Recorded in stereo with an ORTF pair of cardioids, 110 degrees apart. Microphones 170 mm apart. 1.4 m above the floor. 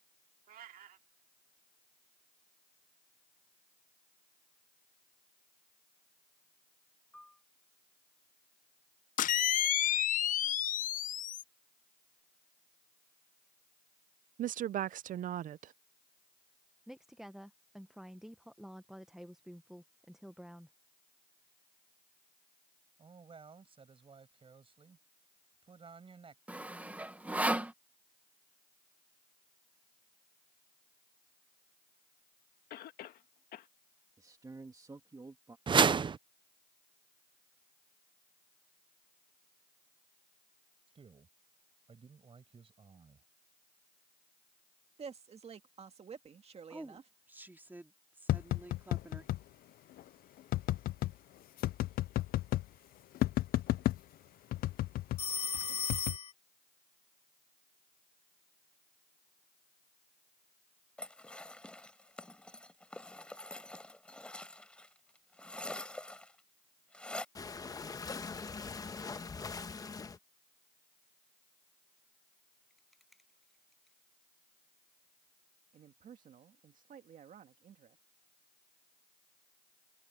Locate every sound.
0.5 s a cat meowing: 60° right
7.1 s a piano: 5° left
9.2 s a camera shutter: 50° left
14.4 s a woman speaking: 50° right
16.9 s a woman speaking: 5° right
23.0 s a man speaking: 30° right
26.5 s sawing: 10° right
32.7 s a cough: 65° left
34.2 s a man speaking: 20° right
35.7 s a whoosh: 30° right
40.9 s a man speaking: 35° right
45.0 s a woman speaking: 40° right
46.7 s a woman speaking: 10° right
48.3 s tapping: 65° left
55.2 s a phone ringing: 40° left
61.0 s dishes clattering: 5° left
67.3 s breathing: 20° left
72.7 s a rattle: straight ahead
75.7 s a man speaking: 50° right